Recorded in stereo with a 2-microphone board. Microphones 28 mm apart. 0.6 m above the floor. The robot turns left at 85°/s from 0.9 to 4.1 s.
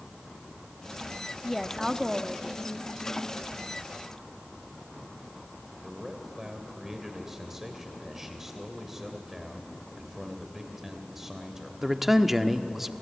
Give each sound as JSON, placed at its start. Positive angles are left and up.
{"t": 1.4, "sound": "a woman speaking", "azimuth_deg": 25, "distance_m": 0.6}
{"t": 5.8, "sound": "a man speaking", "side_deg": -10, "distance_m": 3.0}
{"t": 11.8, "sound": "a man speaking", "side_deg": -10, "distance_m": 1.0}